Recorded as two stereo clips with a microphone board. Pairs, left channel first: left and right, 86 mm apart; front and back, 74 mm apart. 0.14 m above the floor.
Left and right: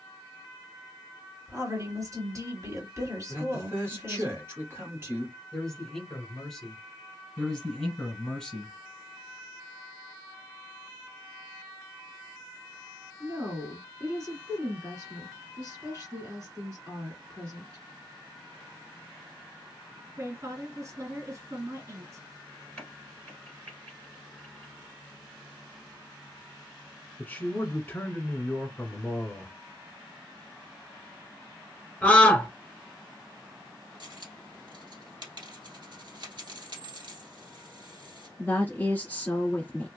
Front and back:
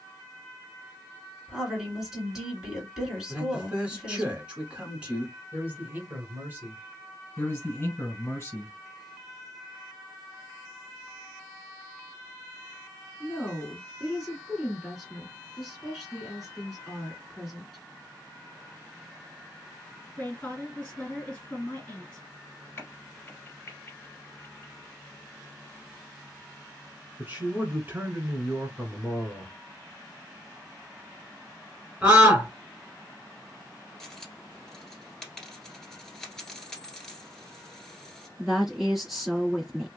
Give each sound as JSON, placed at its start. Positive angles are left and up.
{"t": 1.5, "sound": "a woman speaking", "azimuth_deg": -95, "distance_m": 2.0}
{"t": 3.3, "sound": "a man speaking", "azimuth_deg": -115, "distance_m": 1.7}
{"t": 5.5, "sound": "a man speaking", "azimuth_deg": 165, "distance_m": 1.3}
{"t": 7.4, "sound": "a man speaking", "azimuth_deg": 15, "distance_m": 1.4}
{"t": 13.2, "sound": "a woman speaking", "azimuth_deg": -95, "distance_m": 1.7}
{"t": 20.2, "sound": "a woman speaking", "azimuth_deg": -55, "distance_m": 2.0}
{"t": 22.8, "sound": "a crack", "azimuth_deg": 25, "distance_m": 1.3}
{"t": 27.2, "sound": "a man speaking", "azimuth_deg": 145, "distance_m": 1.4}
{"t": 32.0, "sound": "a scream", "azimuth_deg": 135, "distance_m": 1.7}
{"t": 34.0, "sound": "a dropped coin", "azimuth_deg": -80, "distance_m": 1.3}
{"t": 38.4, "sound": "a woman speaking", "azimuth_deg": 95, "distance_m": 1.4}